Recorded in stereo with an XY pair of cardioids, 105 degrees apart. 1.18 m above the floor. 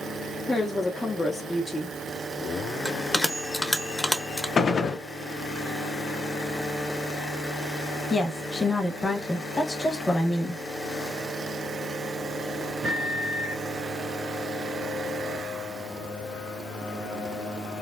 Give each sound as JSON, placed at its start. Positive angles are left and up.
{"t": 0.5, "sound": "a woman speaking", "azimuth_deg": 5, "distance_m": 0.6}
{"t": 2.9, "sound": "a bell", "azimuth_deg": 5, "distance_m": 0.8}
{"t": 4.6, "sound": "a gunshot", "azimuth_deg": 35, "distance_m": 0.5}
{"t": 8.1, "sound": "a woman speaking", "azimuth_deg": 15, "distance_m": 1.1}
{"t": 12.8, "sound": "a microwave", "azimuth_deg": -60, "distance_m": 0.9}